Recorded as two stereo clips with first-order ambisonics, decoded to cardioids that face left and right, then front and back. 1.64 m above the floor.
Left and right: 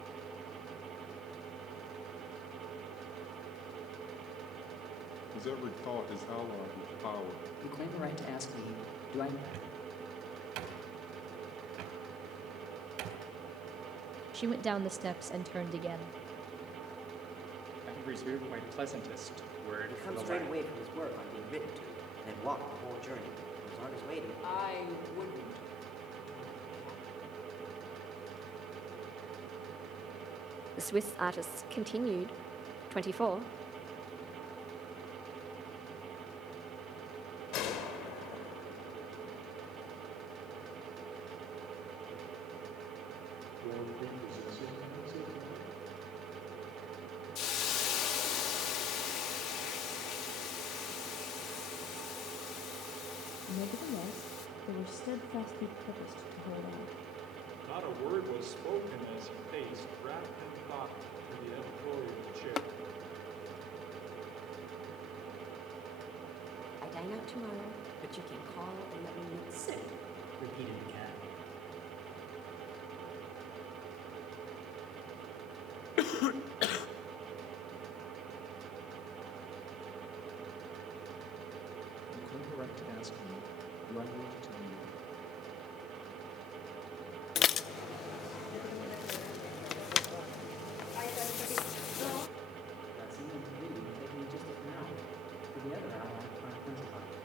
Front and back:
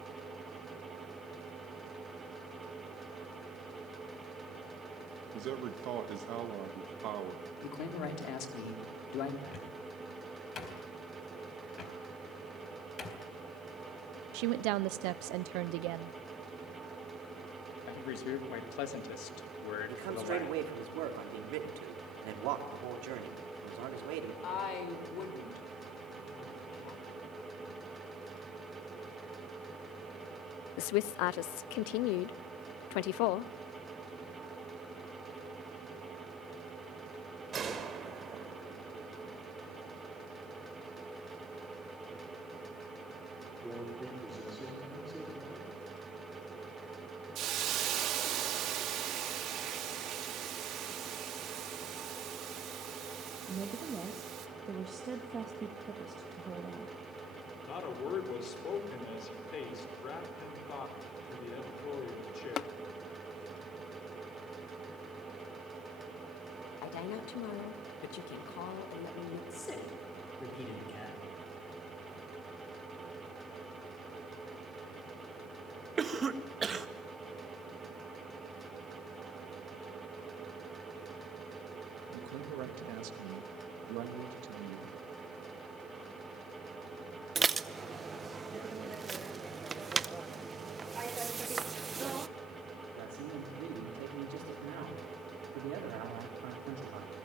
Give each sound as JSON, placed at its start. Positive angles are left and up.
{"t": 5.3, "sound": "a man speaking", "azimuth_deg": 140, "distance_m": 1.5}
{"t": 7.6, "sound": "a man speaking", "azimuth_deg": 40, "distance_m": 4.0}
{"t": 9.4, "sound": "a cupboard door", "azimuth_deg": -60, "distance_m": 3.5}
{"t": 14.3, "sound": "a woman speaking", "azimuth_deg": -160, "distance_m": 0.7}
{"t": 17.9, "sound": "a man speaking", "azimuth_deg": -25, "distance_m": 2.5}
{"t": 19.9, "sound": "a man speaking", "azimuth_deg": 180, "distance_m": 4.5}
{"t": 24.4, "sound": "a woman speaking", "azimuth_deg": 45, "distance_m": 5.5}
{"t": 30.8, "sound": "a woman speaking", "azimuth_deg": -10, "distance_m": 0.7}
{"t": 37.5, "sound": "a gunshot", "azimuth_deg": 115, "distance_m": 2.5}
{"t": 43.6, "sound": "a man speaking", "azimuth_deg": -90, "distance_m": 5.5}
{"t": 47.4, "sound": "a hiss", "azimuth_deg": 135, "distance_m": 2.5}
{"t": 53.5, "sound": "a woman speaking", "azimuth_deg": 110, "distance_m": 1.7}
{"t": 57.6, "sound": "a man speaking", "azimuth_deg": -55, "distance_m": 4.5}
{"t": 62.6, "sound": "tapping", "azimuth_deg": 35, "distance_m": 0.6}
{"t": 66.8, "sound": "a woman speaking", "azimuth_deg": -5, "distance_m": 2.5}
{"t": 69.5, "sound": "a man speaking", "azimuth_deg": -75, "distance_m": 5.5}
{"t": 76.0, "sound": "a cough", "azimuth_deg": 110, "distance_m": 1.9}
{"t": 82.1, "sound": "a man speaking", "azimuth_deg": 170, "distance_m": 3.0}
{"t": 87.3, "sound": "dishes clattering", "azimuth_deg": 120, "distance_m": 0.7}
{"t": 93.0, "sound": "a man speaking", "azimuth_deg": 175, "distance_m": 5.0}